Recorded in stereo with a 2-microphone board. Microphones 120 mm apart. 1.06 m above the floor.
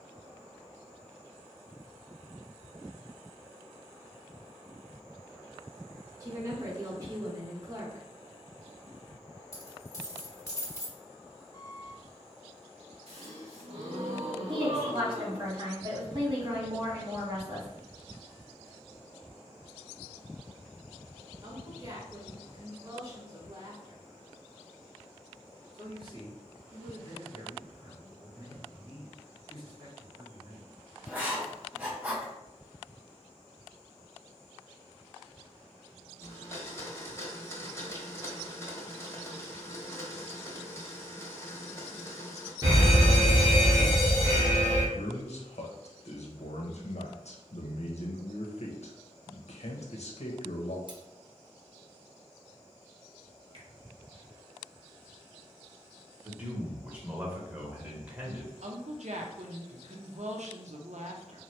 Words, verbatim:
Do you remember the old P woman and Clark? Phoenix watched them for a time, but it was plainly growing more and more restless. Uncle Jack was in convulsions of laughter. So you see, he was very, very incredible man. He suspected something. Escape your law. The doom which Malefico had intended. Uncle Jack went into convulsions of laughter.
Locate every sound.
6.2 s a woman speaking: 30° right (ahead or behind), 1.5 m
9.5 s a dropped coin: 30° left (ahead or behind), 1.1 m
11.5 s a squeak: 30° left (ahead or behind), 1.1 m
13.1 s a gasp: 55° right (ahead or behind), 1.4 m
14.5 s a woman speaking: 40° right (ahead or behind), 1.8 m
21.4 s a woman speaking: 30° right (ahead or behind), 1.7 m
25.7 s a man speaking: 40° right (ahead or behind), 1.5 m
31.1 s writing: 15° right (ahead or behind), 1.8 m
36.2 s a blender: 20° left (ahead or behind), 1.1 m
42.6 s a fire alarm: 30° right (ahead or behind), 1.2 m
45.0 s a man speaking: 65° left (ahead or behind), 0.8 m
50.9 s cutlery clinking: 40° right (ahead or behind), 0.5 m
53.5 s a finger snap: 45° right (ahead or behind), 0.9 m
56.2 s a man speaking: 10° right (ahead or behind), 1.1 m
58.6 s a woman speaking: 75° right (ahead or behind), 0.7 m